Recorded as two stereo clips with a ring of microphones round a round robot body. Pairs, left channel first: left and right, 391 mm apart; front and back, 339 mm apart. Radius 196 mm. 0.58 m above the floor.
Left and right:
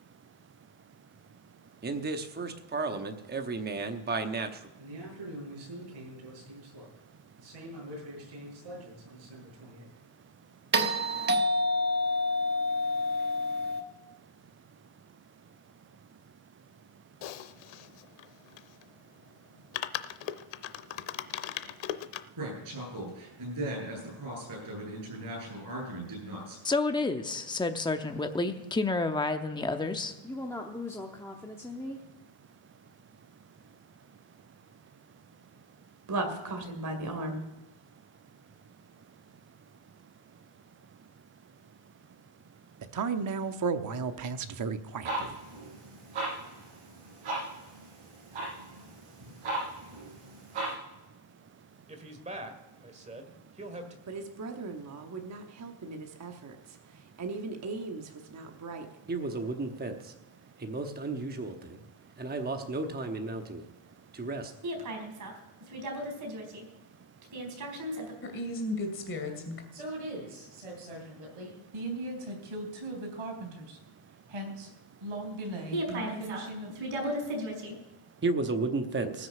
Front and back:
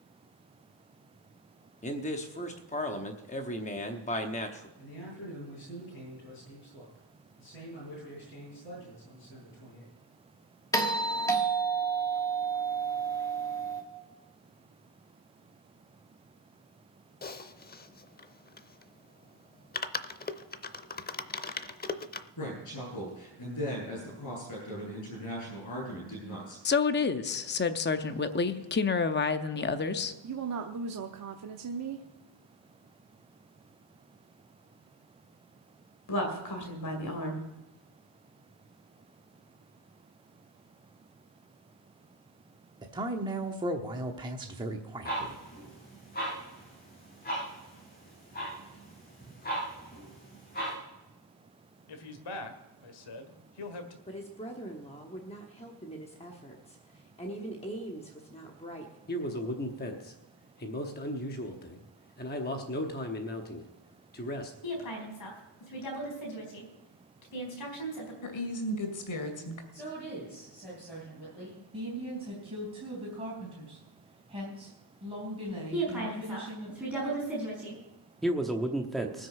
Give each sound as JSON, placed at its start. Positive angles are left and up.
{"t": 1.8, "sound": "a man speaking", "azimuth_deg": -50, "distance_m": 0.9}
{"t": 4.8, "sound": "a man speaking", "azimuth_deg": -65, "distance_m": 8.5}
{"t": 10.7, "sound": "a doorbell", "azimuth_deg": -70, "distance_m": 1.3}
{"t": 17.2, "sound": "typing on a keyboard", "azimuth_deg": 65, "distance_m": 0.7}
{"t": 22.4, "sound": "a woman speaking", "azimuth_deg": -50, "distance_m": 9.0}
{"t": 26.6, "sound": "a woman speaking", "azimuth_deg": 20, "distance_m": 0.6}
{"t": 30.2, "sound": "a woman speaking", "azimuth_deg": 170, "distance_m": 0.8}
{"t": 36.1, "sound": "a woman speaking", "azimuth_deg": -45, "distance_m": 2.5}
{"t": 42.8, "sound": "a man speaking", "azimuth_deg": -105, "distance_m": 0.9}
{"t": 45.0, "sound": "ticking", "azimuth_deg": -70, "distance_m": 5.5}
{"t": 51.9, "sound": "a man speaking", "azimuth_deg": -15, "distance_m": 1.8}
{"t": 54.1, "sound": "a woman speaking", "azimuth_deg": -65, "distance_m": 1.0}
{"t": 59.1, "sound": "a man speaking", "azimuth_deg": -40, "distance_m": 1.0}
{"t": 64.6, "sound": "a woman speaking", "azimuth_deg": -45, "distance_m": 4.0}
{"t": 68.2, "sound": "a woman speaking", "azimuth_deg": 30, "distance_m": 2.5}
{"t": 69.7, "sound": "a woman speaking", "azimuth_deg": -85, "distance_m": 9.0}
{"t": 71.7, "sound": "a woman speaking", "azimuth_deg": -105, "distance_m": 4.0}
{"t": 75.7, "sound": "a woman speaking", "azimuth_deg": -95, "distance_m": 5.5}
{"t": 78.2, "sound": "a man speaking", "azimuth_deg": -90, "distance_m": 0.9}